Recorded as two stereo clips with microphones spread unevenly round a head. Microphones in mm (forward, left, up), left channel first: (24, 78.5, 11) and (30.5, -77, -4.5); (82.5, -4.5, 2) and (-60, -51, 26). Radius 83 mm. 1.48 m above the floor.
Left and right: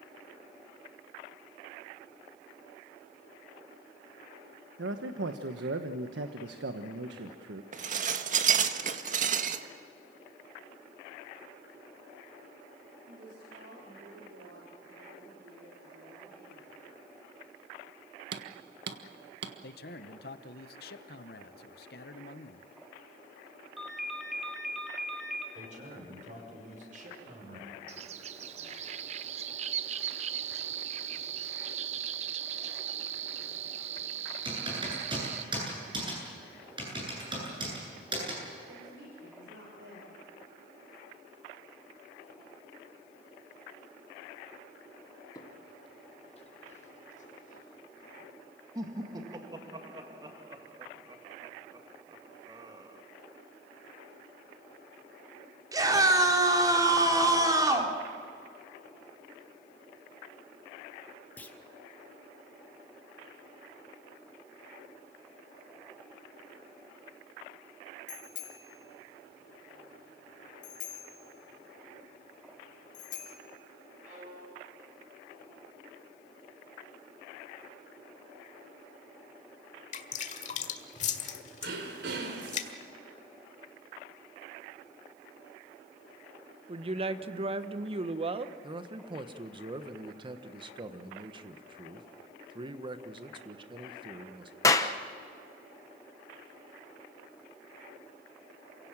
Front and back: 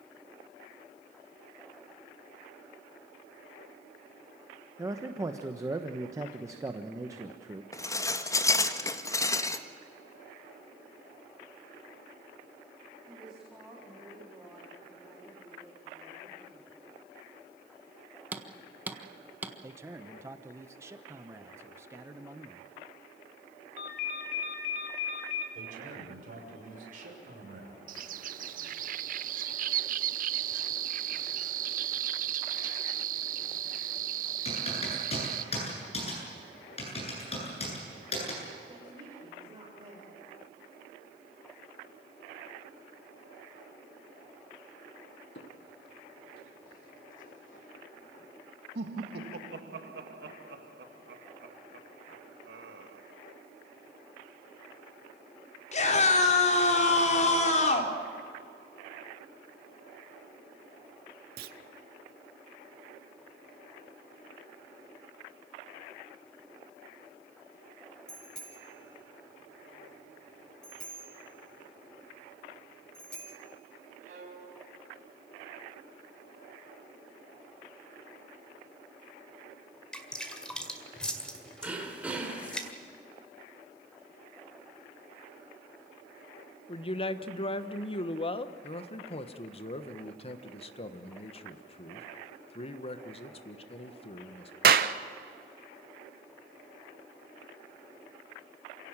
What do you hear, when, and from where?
4.8 s a man speaking: 95° right, 1.2 m
7.7 s dishes clattering: 50° right, 1.3 m
13.1 s a woman speaking: 75° right, 3.5 m
18.3 s hammering: 85° right, 1.5 m
19.6 s a man speaking: 125° left, 1.0 m
23.8 s a ringtone: straight ahead, 2.5 m
25.6 s a man speaking: 135° right, 6 m
27.9 s a bird: 135° right, 0.5 m
34.5 s typing on a keyboard: 30° right, 9.5 m
38.7 s a woman speaking: 105° right, 5.5 m
45.4 s footsteps: 30° left, 3.5 m; by 48.2 s 70° left, 5.5 m
48.8 s laughter: 155° right, 1.9 m
55.7 s a scream: 20° right, 4 m
61.4 s a clunk: 175° left, 0.8 m
68.1 s a bicycle bell: 105° left, 4 m
74.0 s a violin: 135° right, 6 m
79.9 s dripping: 110° left, 1.7 m
81.6 s throat clearing: 85° right, 3.5 m
86.7 s a woman speaking: 35° right, 1.2 m
88.6 s a man speaking: 30° right, 1.4 m
94.6 s a clap: 165° left, 0.9 m